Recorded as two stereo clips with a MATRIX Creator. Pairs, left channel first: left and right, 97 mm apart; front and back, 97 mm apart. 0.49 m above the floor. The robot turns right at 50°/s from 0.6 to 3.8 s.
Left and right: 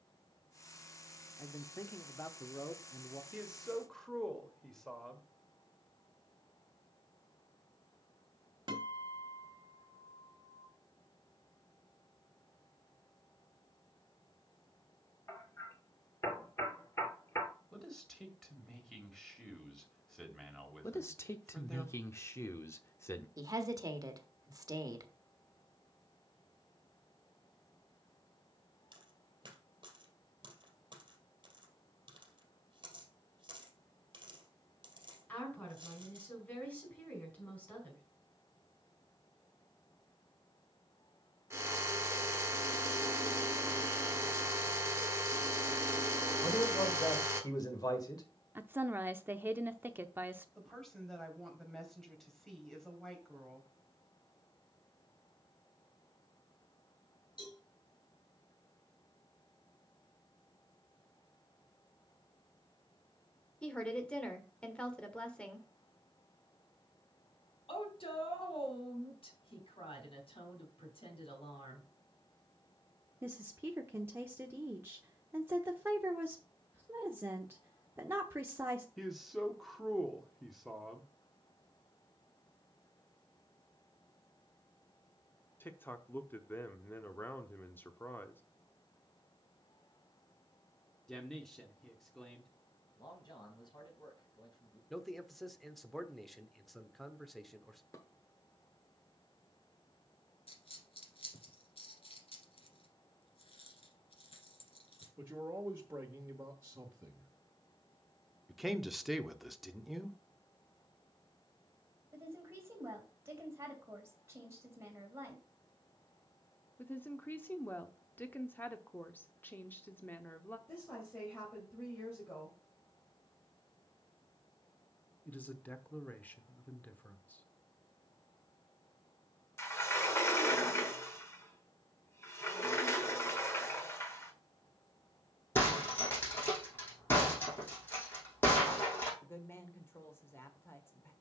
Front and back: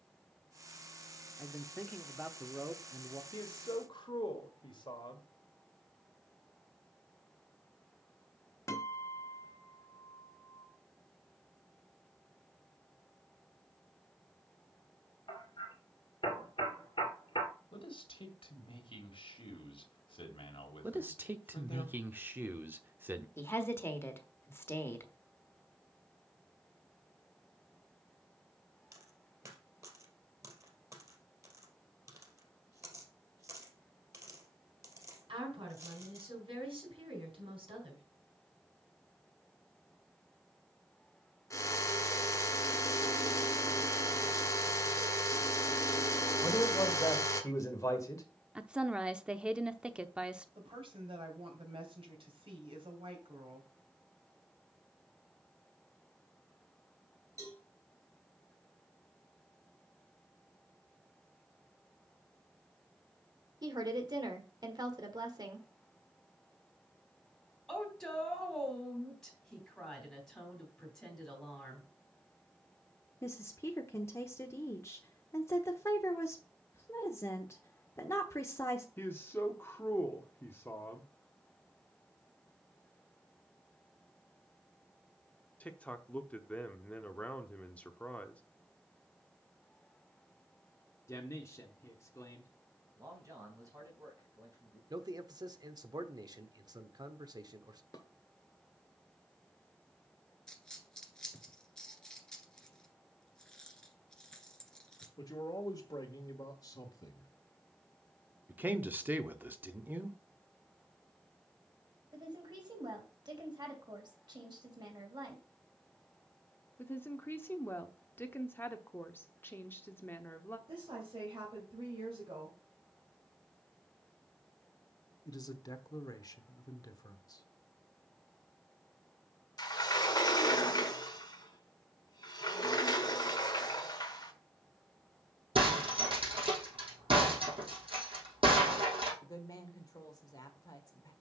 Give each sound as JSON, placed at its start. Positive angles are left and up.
{"t": 1.4, "sound": "a man speaking", "azimuth_deg": 50, "distance_m": 0.7}
{"t": 3.3, "sound": "a man speaking", "azimuth_deg": -20, "distance_m": 1.7}
{"t": 8.7, "sound": "a guitar", "azimuth_deg": -55, "distance_m": 1.1}
{"t": 15.3, "sound": "hammering", "azimuth_deg": 30, "distance_m": 2.0}
{"t": 17.7, "sound": "a man speaking", "azimuth_deg": 5, "distance_m": 2.0}
{"t": 20.8, "sound": "a man speaking", "azimuth_deg": 130, "distance_m": 0.8}
{"t": 23.4, "sound": "a woman speaking", "azimuth_deg": -55, "distance_m": 1.2}
{"t": 28.9, "sound": "a dropped coin", "azimuth_deg": -125, "distance_m": 2.0}
{"t": 35.3, "sound": "a woman speaking", "azimuth_deg": 165, "distance_m": 4.5}
{"t": 41.5, "sound": "a drill", "azimuth_deg": -40, "distance_m": 1.4}
{"t": 46.4, "sound": "a man speaking", "azimuth_deg": 50, "distance_m": 1.9}
{"t": 48.5, "sound": "a woman speaking", "azimuth_deg": -115, "distance_m": 0.7}
{"t": 50.5, "sound": "a woman speaking", "azimuth_deg": 175, "distance_m": 3.0}
{"t": 57.4, "sound": "a cowbell", "azimuth_deg": 125, "distance_m": 4.5}
{"t": 63.6, "sound": "a woman speaking", "azimuth_deg": 165, "distance_m": 1.7}
{"t": 67.7, "sound": "a woman speaking", "azimuth_deg": 85, "distance_m": 3.5}
{"t": 73.2, "sound": "a woman speaking", "azimuth_deg": -40, "distance_m": 0.8}
{"t": 79.0, "sound": "a man speaking", "azimuth_deg": 0, "distance_m": 1.0}
{"t": 85.6, "sound": "a man speaking", "azimuth_deg": 60, "distance_m": 0.9}
{"t": 91.1, "sound": "a man speaking", "azimuth_deg": 10, "distance_m": 1.0}
{"t": 93.0, "sound": "a man speaking", "azimuth_deg": 130, "distance_m": 4.0}
{"t": 94.9, "sound": "a man speaking", "azimuth_deg": 180, "distance_m": 1.0}
{"t": 97.9, "sound": "dishes clattering", "azimuth_deg": 40, "distance_m": 1.3}
{"t": 100.5, "sound": "a dropped coin", "azimuth_deg": 80, "distance_m": 1.7}
{"t": 105.2, "sound": "a man speaking", "azimuth_deg": -30, "distance_m": 1.2}
{"t": 108.5, "sound": "a man speaking", "azimuth_deg": -175, "distance_m": 0.8}
{"t": 112.1, "sound": "a woman speaking", "azimuth_deg": -150, "distance_m": 3.0}
{"t": 116.8, "sound": "a woman speaking", "azimuth_deg": 45, "distance_m": 0.9}
{"t": 120.7, "sound": "a woman speaking", "azimuth_deg": 155, "distance_m": 3.0}
{"t": 125.2, "sound": "a man speaking", "azimuth_deg": 25, "distance_m": 0.9}
{"t": 129.6, "sound": "a sliding door", "azimuth_deg": 35, "distance_m": 1.3}
{"t": 135.6, "sound": "breaking glass", "azimuth_deg": 160, "distance_m": 4.5}
{"t": 139.2, "sound": "a woman speaking", "azimuth_deg": 35, "distance_m": 1.6}